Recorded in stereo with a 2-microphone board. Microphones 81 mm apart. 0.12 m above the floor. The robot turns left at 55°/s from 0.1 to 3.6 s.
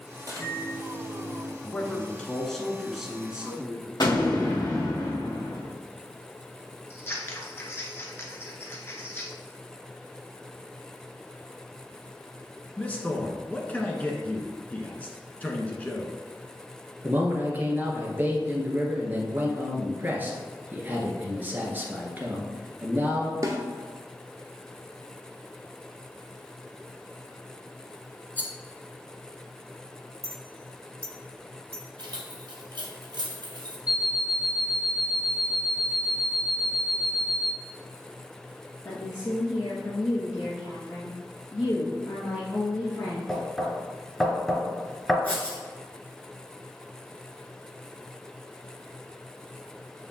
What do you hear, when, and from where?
0.2 s a microwave: 50° right, 2.5 m; by 1.5 s 120° right, 2.5 m
1.6 s a man speaking: 20° left (ahead or behind), 1.1 m; by 3.9 s 15° right (ahead or behind), 1.1 m
4.0 s an explosion: 45° left (ahead or behind), 2.5 m
6.9 s scissors: 30° left (ahead or behind), 1.2 m
12.8 s a man speaking: 20° left (ahead or behind), 1.1 m
17.0 s a man speaking: 25° right (ahead or behind), 1.6 m
23.4 s a snare drum: 45° right (ahead or behind), 0.9 m
28.4 s a rattle: 20° left (ahead or behind), 0.8 m
30.2 s a clink: 40° right (ahead or behind), 1.2 m
32.0 s keys jangling: 65° right (ahead or behind), 2 m
33.9 s an alarm clock: 50° left (ahead or behind), 1.0 m
38.9 s a woman speaking: 40° left (ahead or behind), 2 m
43.3 s knocking: centre (ahead or behind), 1.3 m
45.2 s writing: 20° left (ahead or behind), 1.7 m